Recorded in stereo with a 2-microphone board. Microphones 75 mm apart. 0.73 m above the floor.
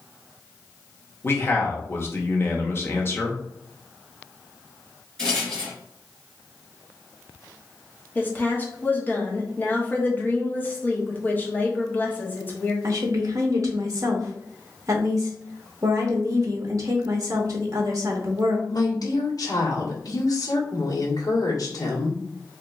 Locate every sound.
1.2 s a man speaking: 30° left (ahead or behind), 0.9 m
5.2 s a rattle: 10° left (ahead or behind), 1.8 m
8.2 s a woman speaking: 25° left (ahead or behind), 1.1 m
12.8 s a woman speaking: 45° right (ahead or behind), 0.8 m
18.7 s a woman speaking: 55° left (ahead or behind), 1.7 m